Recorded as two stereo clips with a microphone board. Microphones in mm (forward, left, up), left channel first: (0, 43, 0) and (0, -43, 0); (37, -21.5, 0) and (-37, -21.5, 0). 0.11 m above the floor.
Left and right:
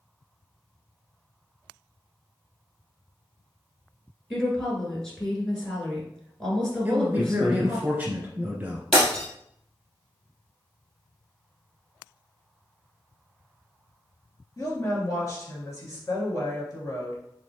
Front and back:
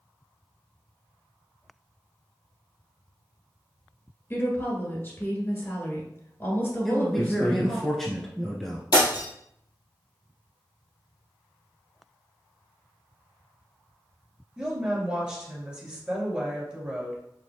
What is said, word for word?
Fyodor Pavlovich paid him a salary, almost the whole of which was very unfortunate, no doubt. The old man watched him as he sped away up the road,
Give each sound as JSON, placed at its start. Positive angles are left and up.
{"t": 4.3, "sound": "a woman speaking", "azimuth_deg": 15, "distance_m": 1.5}
{"t": 6.8, "sound": "a man speaking", "azimuth_deg": -80, "distance_m": 1.5}
{"t": 8.9, "sound": "breaking glass", "azimuth_deg": 5, "distance_m": 2.0}
{"t": 14.6, "sound": "a woman speaking", "azimuth_deg": 110, "distance_m": 1.7}